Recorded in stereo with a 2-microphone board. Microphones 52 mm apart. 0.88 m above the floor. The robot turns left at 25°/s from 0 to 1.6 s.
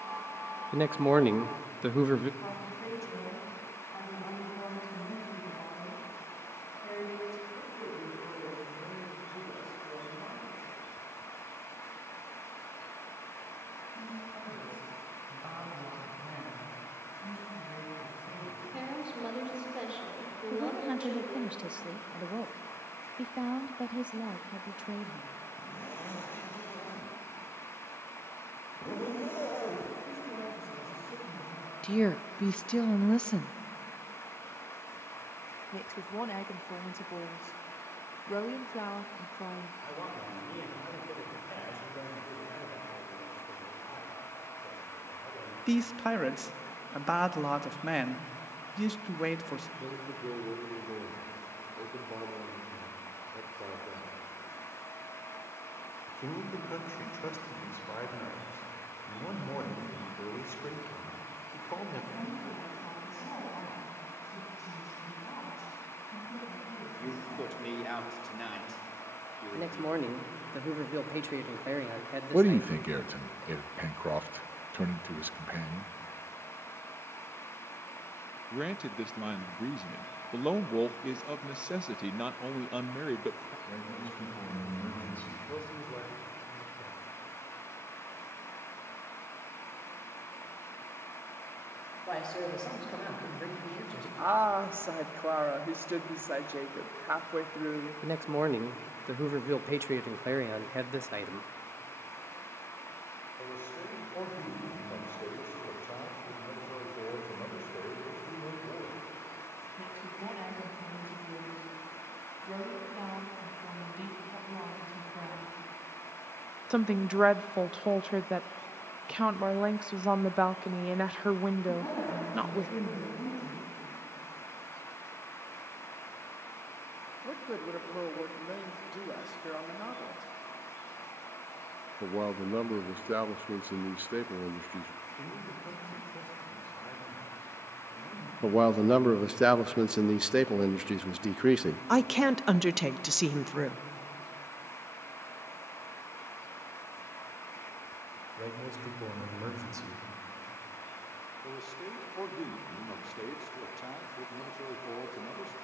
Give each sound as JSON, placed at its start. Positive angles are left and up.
{"t": 0.7, "sound": "a man speaking", "side_deg": -40, "distance_m": 0.6}
{"t": 2.4, "sound": "a woman speaking", "side_deg": 90, "distance_m": 6.5}
{"t": 7.5, "sound": "a man speaking", "side_deg": -85, "distance_m": 7.0}
{"t": 13.9, "sound": "a man speaking", "side_deg": -30, "distance_m": 8.0}
{"t": 18.7, "sound": "a woman speaking", "side_deg": -20, "distance_m": 3.5}
{"t": 20.5, "sound": "a woman speaking", "side_deg": -20, "distance_m": 0.9}
{"t": 25.6, "sound": "a zipper", "side_deg": 40, "distance_m": 3.0}
{"t": 30.1, "sound": "a man speaking", "side_deg": -75, "distance_m": 7.5}
{"t": 31.8, "sound": "a woman speaking", "side_deg": 20, "distance_m": 0.6}
{"t": 35.7, "sound": "a woman speaking", "side_deg": 50, "distance_m": 0.9}
{"t": 39.8, "sound": "a man speaking", "side_deg": 50, "distance_m": 4.0}
{"t": 45.7, "sound": "a man speaking", "side_deg": -5, "distance_m": 1.1}
{"t": 49.8, "sound": "a man speaking", "side_deg": -45, "distance_m": 2.5}
{"t": 56.1, "sound": "a man speaking", "side_deg": 50, "distance_m": 3.5}
{"t": 62.1, "sound": "a woman speaking", "side_deg": 70, "distance_m": 8.5}
{"t": 67.0, "sound": "a man speaking", "side_deg": 10, "distance_m": 2.5}
{"t": 69.5, "sound": "a man speaking", "side_deg": -50, "distance_m": 1.3}
{"t": 72.3, "sound": "a man speaking", "side_deg": -35, "distance_m": 0.6}
{"t": 78.5, "sound": "a man speaking", "side_deg": -20, "distance_m": 0.6}
{"t": 83.7, "sound": "a man speaking", "side_deg": 35, "distance_m": 5.0}
{"t": 85.5, "sound": "a man speaking", "side_deg": 20, "distance_m": 3.0}
{"t": 92.1, "sound": "a man speaking", "side_deg": 15, "distance_m": 4.0}
{"t": 94.2, "sound": "a woman speaking", "side_deg": -40, "distance_m": 1.3}
{"t": 98.0, "sound": "a man speaking", "side_deg": -55, "distance_m": 0.6}
{"t": 103.4, "sound": "a man speaking", "side_deg": 45, "distance_m": 4.0}
{"t": 109.8, "sound": "a woman speaking", "side_deg": -35, "distance_m": 5.5}
{"t": 116.7, "sound": "a woman speaking", "side_deg": -20, "distance_m": 0.6}
{"t": 121.7, "sound": "a woman speaking", "side_deg": 70, "distance_m": 7.0}
{"t": 127.2, "sound": "a man speaking", "side_deg": -5, "distance_m": 1.9}
{"t": 132.0, "sound": "a man speaking", "side_deg": -35, "distance_m": 0.6}
{"t": 135.0, "sound": "a man speaking", "side_deg": 40, "distance_m": 3.5}
{"t": 138.4, "sound": "a man speaking", "side_deg": -15, "distance_m": 0.6}
{"t": 141.9, "sound": "a woman speaking", "side_deg": -5, "distance_m": 0.7}
{"t": 148.4, "sound": "a man speaking", "side_deg": -80, "distance_m": 2.5}
{"t": 151.4, "sound": "a man speaking", "side_deg": 5, "distance_m": 1.6}